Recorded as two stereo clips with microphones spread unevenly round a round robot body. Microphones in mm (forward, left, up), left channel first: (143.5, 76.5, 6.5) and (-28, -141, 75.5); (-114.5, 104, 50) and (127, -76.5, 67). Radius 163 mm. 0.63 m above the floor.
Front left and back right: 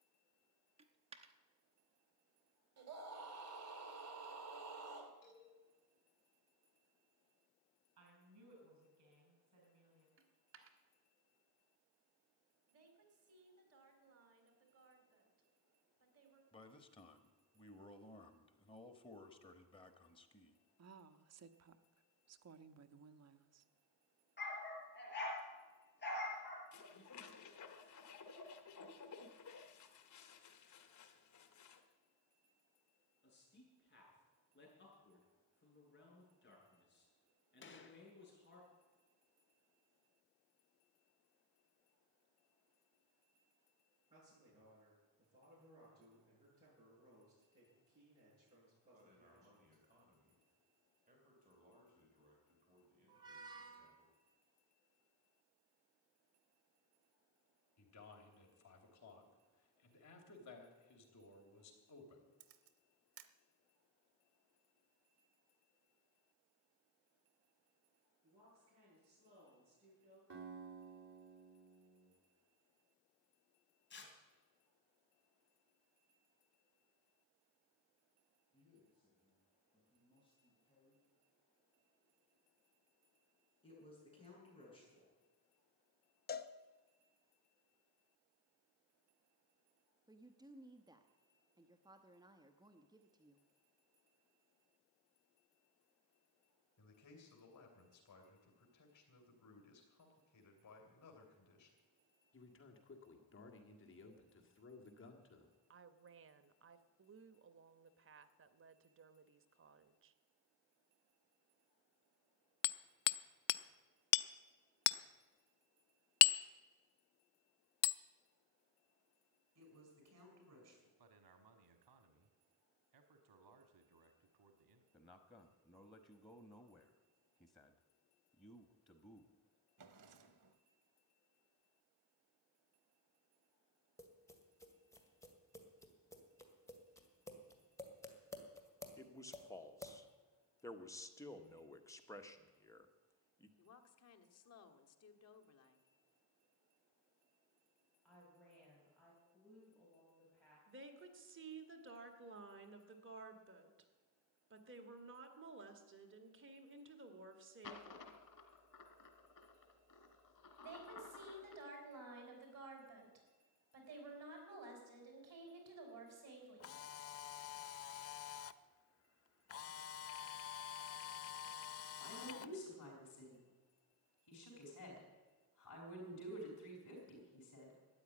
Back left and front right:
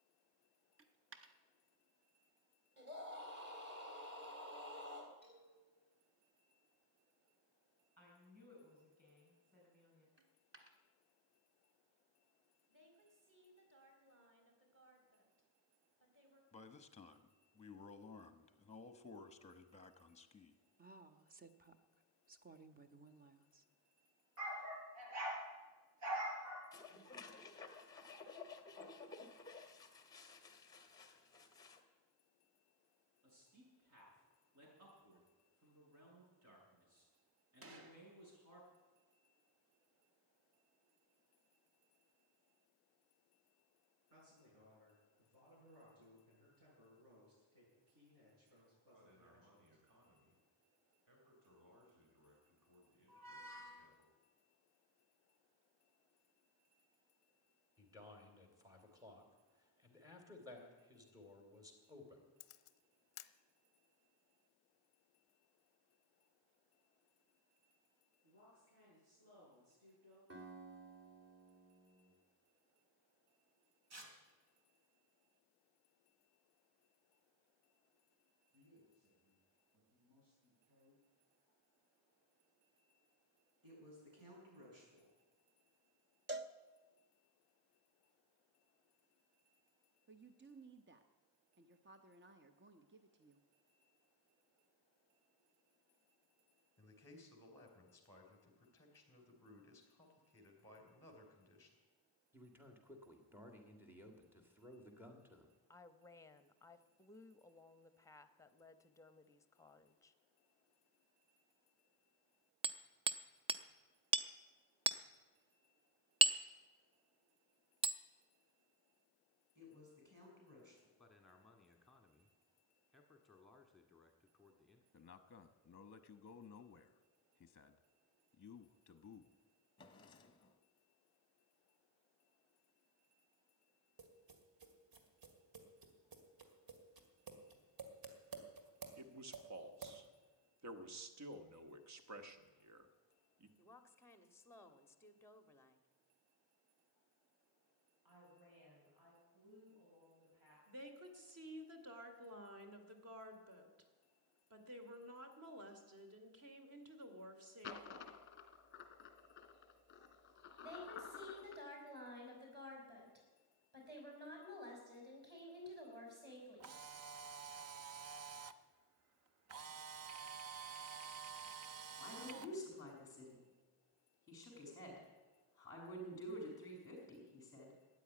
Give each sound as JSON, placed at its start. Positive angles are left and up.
{"t": 0.8, "sound": "a dropped coin", "azimuth_deg": -75, "distance_m": 0.9}
{"t": 2.8, "sound": "a scream", "azimuth_deg": -95, "distance_m": 3.0}
{"t": 5.2, "sound": "a man speaking", "azimuth_deg": 20, "distance_m": 6.0}
{"t": 8.0, "sound": "a woman speaking", "azimuth_deg": -100, "distance_m": 7.5}
{"t": 10.2, "sound": "a dropped coin", "azimuth_deg": -90, "distance_m": 1.5}
{"t": 12.7, "sound": "a woman speaking", "azimuth_deg": -90, "distance_m": 3.5}
{"t": 16.5, "sound": "a man speaking", "azimuth_deg": 90, "distance_m": 1.2}
{"t": 20.8, "sound": "a woman speaking", "azimuth_deg": -95, "distance_m": 0.9}
{"t": 24.4, "sound": "a dog barking", "azimuth_deg": -5, "distance_m": 4.0}
{"t": 26.7, "sound": "dishes clattering", "azimuth_deg": 65, "distance_m": 1.5}
{"t": 33.2, "sound": "a man speaking", "azimuth_deg": 0, "distance_m": 7.5}
{"t": 37.6, "sound": "a gunshot", "azimuth_deg": 10, "distance_m": 1.5}
{"t": 44.1, "sound": "a man speaking", "azimuth_deg": -60, "distance_m": 10.0}
{"t": 48.9, "sound": "a man speaking", "azimuth_deg": -65, "distance_m": 4.0}
{"t": 53.1, "sound": "a squeak", "azimuth_deg": -50, "distance_m": 2.5}
{"t": 57.8, "sound": "a man speaking", "azimuth_deg": 45, "distance_m": 3.0}
{"t": 62.4, "sound": "a camera shutter", "azimuth_deg": -170, "distance_m": 0.5}
{"t": 68.2, "sound": "a woman speaking", "azimuth_deg": -60, "distance_m": 9.5}
{"t": 70.3, "sound": "a guitar", "azimuth_deg": -80, "distance_m": 3.0}
{"t": 73.9, "sound": "tearing paper", "azimuth_deg": 0, "distance_m": 2.5}
{"t": 78.5, "sound": "a man speaking", "azimuth_deg": -20, "distance_m": 4.0}
{"t": 83.6, "sound": "a woman speaking", "azimuth_deg": -20, "distance_m": 7.5}
{"t": 86.3, "sound": "a cowbell", "azimuth_deg": 15, "distance_m": 0.9}
{"t": 90.1, "sound": "a woman speaking", "azimuth_deg": -40, "distance_m": 0.9}
{"t": 96.8, "sound": "a man speaking", "azimuth_deg": 65, "distance_m": 3.0}
{"t": 102.3, "sound": "a man speaking", "azimuth_deg": 45, "distance_m": 2.0}
{"t": 105.7, "sound": "a woman speaking", "azimuth_deg": -150, "distance_m": 0.9}
{"t": 112.6, "sound": "hammering", "azimuth_deg": 35, "distance_m": 0.5}
{"t": 119.5, "sound": "a woman speaking", "azimuth_deg": -95, "distance_m": 6.0}
{"t": 121.0, "sound": "a man speaking", "azimuth_deg": -130, "distance_m": 1.3}
{"t": 124.9, "sound": "a man speaking", "azimuth_deg": 115, "distance_m": 0.9}
{"t": 129.8, "sound": "a drawer", "azimuth_deg": -140, "distance_m": 0.9}
{"t": 134.0, "sound": "tapping", "azimuth_deg": -25, "distance_m": 2.0}
{"t": 139.0, "sound": "a man speaking", "azimuth_deg": -15, "distance_m": 1.3}
{"t": 143.6, "sound": "a woman speaking", "azimuth_deg": 65, "distance_m": 1.4}
{"t": 148.1, "sound": "a woman speaking", "azimuth_deg": -35, "distance_m": 5.0}
{"t": 150.7, "sound": "a woman speaking", "azimuth_deg": -80, "distance_m": 2.0}
{"t": 157.6, "sound": "a dropped coin", "azimuth_deg": 90, "distance_m": 1.4}
{"t": 160.6, "sound": "a woman speaking", "azimuth_deg": -95, "distance_m": 5.5}
{"t": 166.6, "sound": "a camera shutter", "azimuth_deg": 5, "distance_m": 0.6}
{"t": 172.0, "sound": "a woman speaking", "azimuth_deg": 60, "distance_m": 4.5}